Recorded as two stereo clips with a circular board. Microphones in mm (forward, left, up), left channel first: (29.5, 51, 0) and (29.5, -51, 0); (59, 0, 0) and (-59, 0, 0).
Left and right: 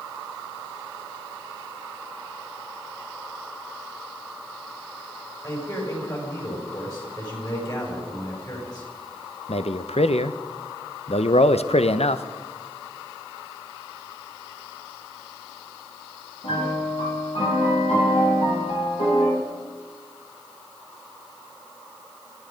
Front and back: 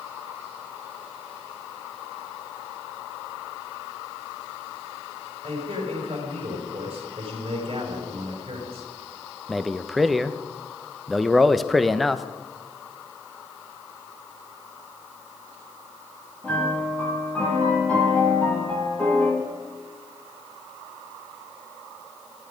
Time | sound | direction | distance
5.4 | a man speaking | 140° left | 6 m
9.5 | a man speaking | 90° left | 0.6 m
16.4 | a piano | 80° left | 6.5 m